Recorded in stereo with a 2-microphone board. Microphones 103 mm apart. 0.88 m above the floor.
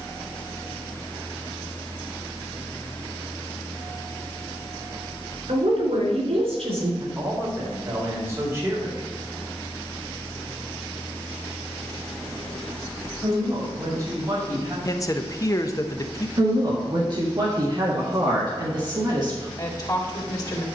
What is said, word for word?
I wonder where he is, Giuseppe. All of them fell in so cheerily. So look what to what he had. Hence it appears that the defeat. So look what to what he had of a heart and the slightest. I have talked with Mister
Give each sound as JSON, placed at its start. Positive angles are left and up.
{"t": 5.5, "sound": "a woman speaking", "side_deg": -70, "distance_m": 3.5}
{"t": 7.0, "sound": "a man speaking", "side_deg": -25, "distance_m": 3.5}
{"t": 13.2, "sound": "a woman speaking", "side_deg": -30, "distance_m": 4.0}
{"t": 14.8, "sound": "a man speaking", "side_deg": 30, "distance_m": 0.7}
{"t": 16.4, "sound": "a woman speaking", "side_deg": -40, "distance_m": 1.5}
{"t": 19.6, "sound": "a woman speaking", "side_deg": 35, "distance_m": 1.9}